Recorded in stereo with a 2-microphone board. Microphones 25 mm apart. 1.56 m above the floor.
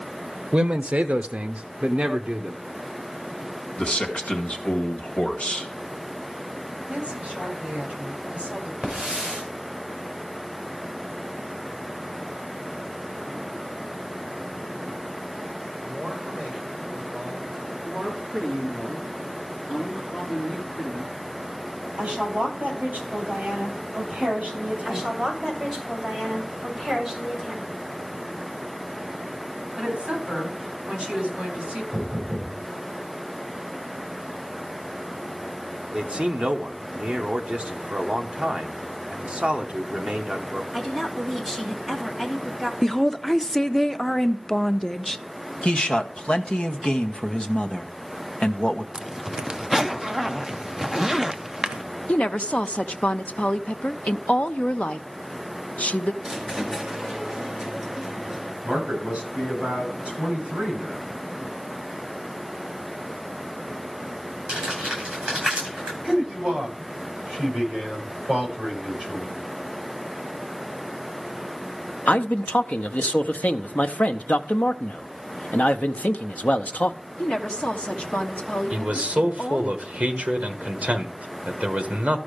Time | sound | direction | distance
0.5 | a man speaking | 50° right (ahead or behind) | 0.5 m
3.8 | a man speaking | 60° left (ahead or behind) | 1.9 m
6.9 | a woman speaking | 55° right (ahead or behind) | 7.5 m
8.8 | a hiss | 40° right (ahead or behind) | 5 m
15.8 | a man speaking | 25° right (ahead or behind) | 7.5 m
17.9 | a woman speaking | 20° left (ahead or behind) | 4 m
22.0 | a woman speaking | 55° right (ahead or behind) | 9 m
24.9 | a woman speaking | 15° right (ahead or behind) | 5.5 m
29.8 | a woman speaking | 50° right (ahead or behind) | 5.5 m
31.9 | knocking | 40° right (ahead or behind) | 8 m
35.9 | a man speaking | 45° right (ahead or behind) | 1.3 m
40.7 | a woman speaking | 5° left (ahead or behind) | 3 m
42.8 | a woman speaking | 20° left (ahead or behind) | 0.6 m
45.6 | a man speaking | 40° left (ahead or behind) | 1.1 m
48.9 | a zipper | 30° right (ahead or behind) | 0.6 m
52.1 | a woman speaking | 60° left (ahead or behind) | 0.5 m
56.2 | a squeak | 20° right (ahead or behind) | 1.8 m
58.6 | a man speaking | 50° right (ahead or behind) | 9 m
64.5 | crumpling | 45° right (ahead or behind) | 10 m
66.0 | a man speaking | 40° right (ahead or behind) | 7 m
72.1 | a man speaking | 85° left | 0.7 m
77.2 | a woman speaking | 50° left (ahead or behind) | 1.4 m
78.7 | a man speaking | 60° right (ahead or behind) | 1.4 m